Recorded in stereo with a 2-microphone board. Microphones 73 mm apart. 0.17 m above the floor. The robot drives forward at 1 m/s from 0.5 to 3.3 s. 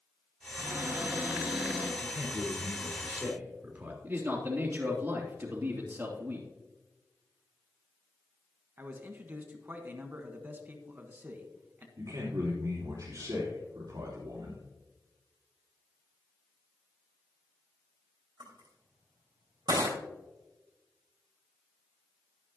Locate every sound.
0.6 s a cupboard door: 35° right (ahead or behind), 0.8 m; by 1.9 s 15° right (ahead or behind), 1.8 m
2.0 s a man speaking: 15° right (ahead or behind), 4.5 m; by 3.9 s 25° right (ahead or behind), 3 m
4.0 s a man speaking: 30° right (ahead or behind), 3 m
8.8 s a man speaking: 30° right (ahead or behind), 1.5 m
12.0 s a man speaking: 50° right (ahead or behind), 4.5 m
18.4 s crushing: 75° right (ahead or behind), 3.5 m